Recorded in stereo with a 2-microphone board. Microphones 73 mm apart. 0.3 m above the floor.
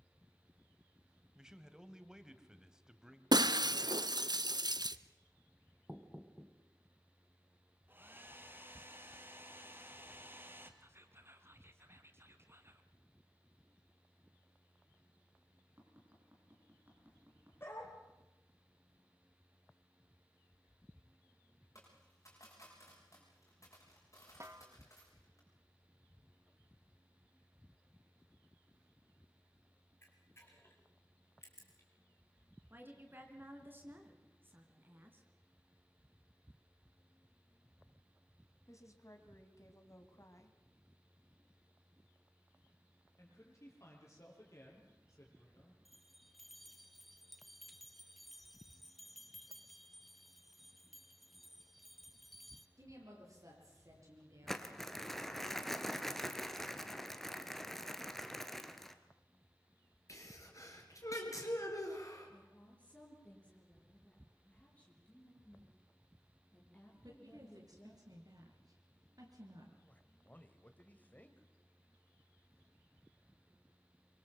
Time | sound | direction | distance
1.4 | a man speaking | 10° right (ahead or behind) | 1.7 m
3.3 | breaking glass | 75° right (ahead or behind) | 0.6 m
5.9 | knocking | centre (ahead or behind) | 1.6 m
7.9 | a hair dryer | 30° right (ahead or behind) | 1.8 m
10.8 | whispering | 35° right (ahead or behind) | 2.5 m
15.8 | tapping | 30° right (ahead or behind) | 4.5 m
17.6 | a dog barking | 30° left (ahead or behind) | 4.5 m
21.8 | a dropped coin | 40° left (ahead or behind) | 7 m
24.4 | a snare drum | 40° right (ahead or behind) | 1.0 m
30.0 | a camera shutter | 35° left (ahead or behind) | 4 m
32.7 | a woman speaking | 30° right (ahead or behind) | 3 m
38.7 | a woman speaking | 45° left (ahead or behind) | 2.5 m
43.2 | a man speaking | 40° left (ahead or behind) | 6.5 m
45.9 | a bell | centre (ahead or behind) | 1.1 m
52.8 | a woman speaking | 50° right (ahead or behind) | 7 m
54.5 | crumpling | 5° left (ahead or behind) | 1.3 m
60.1 | a sneeze | 50° left (ahead or behind) | 4.5 m
62.3 | a woman speaking | 15° left (ahead or behind) | 6.5 m
67.0 | a woman speaking | 65° right (ahead or behind) | 5 m
69.8 | a man speaking | 20° left (ahead or behind) | 1.7 m